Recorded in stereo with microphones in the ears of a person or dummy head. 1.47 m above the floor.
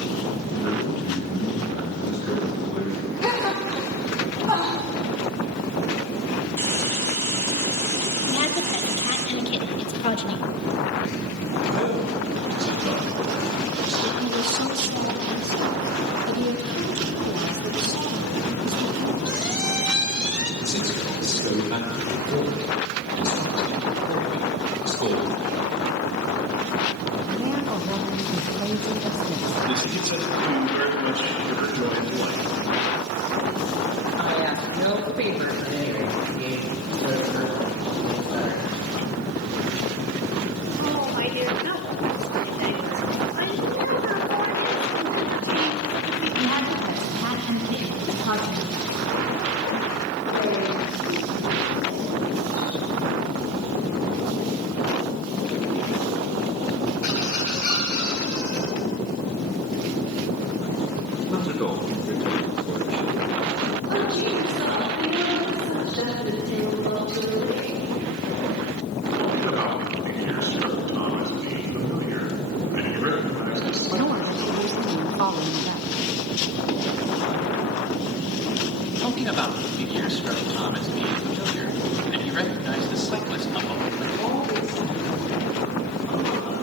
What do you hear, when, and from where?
0.5 s a man speaking: 35° right (ahead or behind), 8.5 m
3.2 s a gasp: 20° right (ahead or behind), 3.5 m
6.6 s a hiss: 40° right (ahead or behind), 2.5 m
8.3 s a woman speaking: 35° left (ahead or behind), 0.9 m
11.6 s a man speaking: 60° right (ahead or behind), 7 m
14.2 s a woman speaking: 85° right, 2 m
19.2 s a squeak: 10° right (ahead or behind), 1.2 m
20.6 s a man speaking: 35° right (ahead or behind), 4.5 m
27.3 s a woman speaking: 15° right (ahead or behind), 0.8 m
29.7 s a man speaking: 70° right (ahead or behind), 2 m
34.2 s a woman speaking: 65° right (ahead or behind), 2.5 m
35.6 s a man speaking: 35° right (ahead or behind), 3.5 m
40.8 s a woman speaking: 45° right (ahead or behind), 1.0 m
46.4 s a woman speaking: 85° right, 1.5 m
50.3 s a man speaking: 85° right, 5 m
57.0 s a squeak: 45° left (ahead or behind), 9 m
61.3 s a man speaking: 5° left (ahead or behind), 1.5 m
63.9 s a woman speaking: 55° right (ahead or behind), 3.5 m
69.2 s a man speaking: 25° right (ahead or behind), 4.5 m
73.9 s a woman speaking: 65° right (ahead or behind), 0.6 m
79.0 s a man speaking: 5° left (ahead or behind), 2 m
84.2 s a woman speaking: 5° left (ahead or behind), 3 m